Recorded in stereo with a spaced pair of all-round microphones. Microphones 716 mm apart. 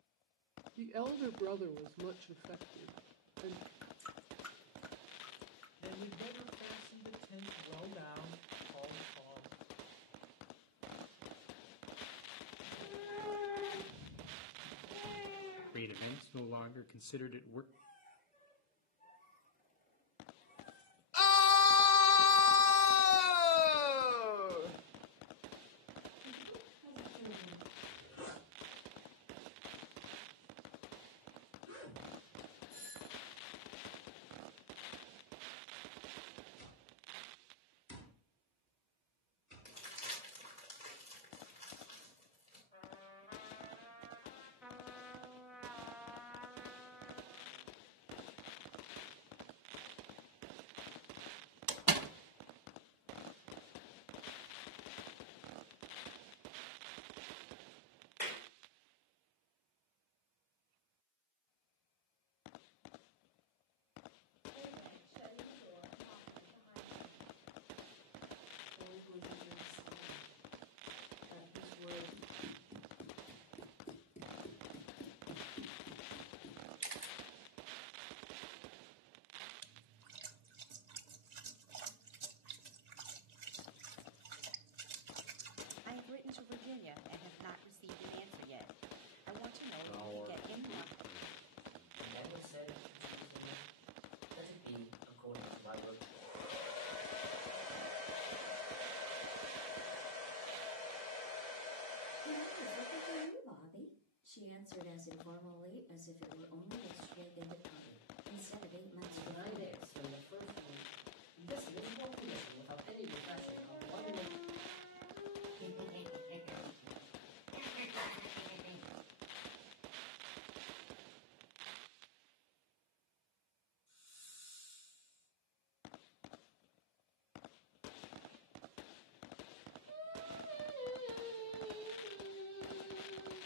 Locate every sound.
0.8 s a woman speaking: 70° right (ahead or behind), 0.6 m
3.7 s a running tap: 20° left (ahead or behind), 0.9 m
5.8 s a man speaking: 65° left (ahead or behind), 1.4 m
12.6 s a cat meowing: 65° left (ahead or behind), 4 m
15.7 s a man speaking: 25° left (ahead or behind), 0.5 m
17.7 s a squeak: 10° left (ahead or behind), 2 m
21.1 s a scream: 70° left (ahead or behind), 0.8 m
26.2 s a woman speaking: 35° right (ahead or behind), 3.5 m
27.8 s a zipper: 65° left (ahead or behind), 3.5 m
32.7 s a doorbell: 30° left (ahead or behind), 3 m
36.6 s an alarm clock: 15° left (ahead or behind), 7 m
39.6 s crumpling: 75° left (ahead or behind), 4 m
42.7 s a trumpet: 15° left (ahead or behind), 7 m
44.6 s a trumpet: centre (ahead or behind), 1.1 m
51.7 s a door slam: 35° right (ahead or behind), 0.6 m
58.2 s a clap: 70° left (ahead or behind), 4.5 m
64.5 s a woman speaking: 45° left (ahead or behind), 3 m
68.8 s a woman speaking: 60° left (ahead or behind), 3 m
72.1 s running footsteps: 10° right (ahead or behind), 1.7 m; by 76.6 s 25° left (ahead or behind), 2 m
76.8 s a camera shutter: 35° right (ahead or behind), 0.9 m
79.6 s a splash: 70° right (ahead or behind), 0.8 m
85.8 s a woman speaking: 45° right (ahead or behind), 0.7 m
89.8 s a man speaking: 5° left (ahead or behind), 3 m
92.0 s a man speaking: 40° left (ahead or behind), 4 m
96.0 s a hair dryer: 20° right (ahead or behind), 6 m
102.2 s a woman speaking: 25° left (ahead or behind), 3 m
109.1 s a man speaking: 25° left (ahead or behind), 4 m
113.2 s a flute: 60° left (ahead or behind), 4 m
115.6 s laughter: 25° right (ahead or behind), 5 m
118.0 s a clap: 45° left (ahead or behind), 3 m
123.9 s a hiss: 20° left (ahead or behind), 3 m
129.9 s singing: 20° left (ahead or behind), 2.5 m